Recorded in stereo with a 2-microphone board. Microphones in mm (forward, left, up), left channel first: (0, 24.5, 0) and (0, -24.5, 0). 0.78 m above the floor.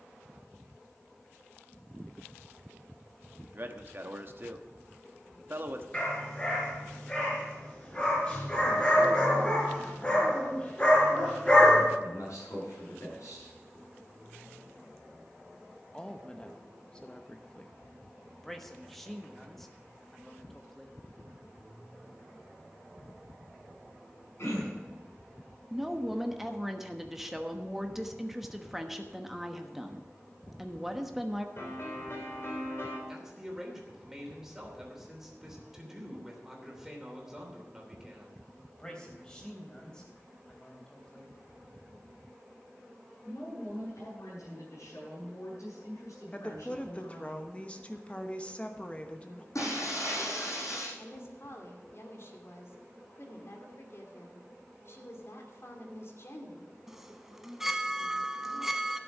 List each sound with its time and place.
3.5 s a man speaking: 40° right (ahead or behind), 1.0 m
5.9 s a dog barking: 25° left (ahead or behind), 3.5 m
12.0 s a man speaking: 80° left, 6.5 m
15.9 s a woman speaking: 20° left (ahead or behind), 0.7 m
18.3 s a man speaking: 5° left (ahead or behind), 1.3 m
24.4 s throat clearing: 60° left (ahead or behind), 6 m
25.7 s a woman speaking: 5° right (ahead or behind), 1.1 m
31.6 s a piano: 50° left (ahead or behind), 3.5 m
33.1 s a man speaking: 5° right (ahead or behind), 3 m
38.7 s a man speaking: 20° left (ahead or behind), 3.5 m
43.2 s a woman speaking: 80° left, 6.5 m
46.3 s a woman speaking: 25° left (ahead or behind), 1.0 m
49.5 s breaking glass: 85° left, 5 m
51.0 s a woman speaking: 55° left (ahead or behind), 2 m
56.9 s a chime: 10° right (ahead or behind), 0.8 m